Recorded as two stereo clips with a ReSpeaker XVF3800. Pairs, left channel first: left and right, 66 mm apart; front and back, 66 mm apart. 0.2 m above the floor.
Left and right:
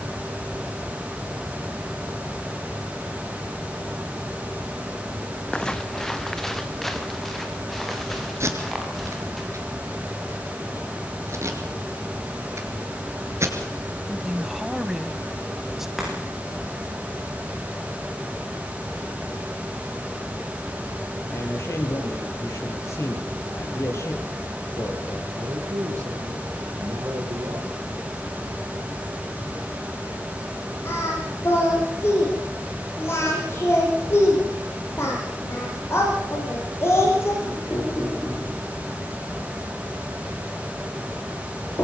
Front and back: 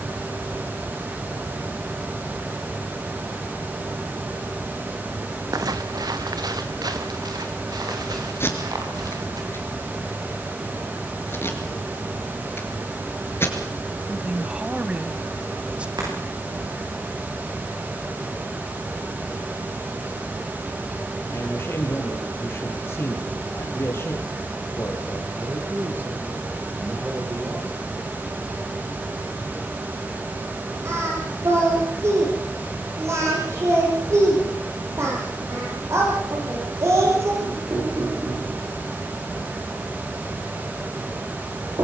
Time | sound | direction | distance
5.5 | footsteps | 165° left | 0.6 m
8.4 | tape being pulled | 50° right | 3.5 m
14.1 | a man speaking | 170° right | 1.0 m
16.0 | chopping | straight behind | 9.5 m
21.3 | a man speaking | 50° left | 6 m
25.3 | a man speaking | 125° right | 7 m
30.9 | singing | 140° left | 9 m
37.4 | knocking | 140° left | 9.5 m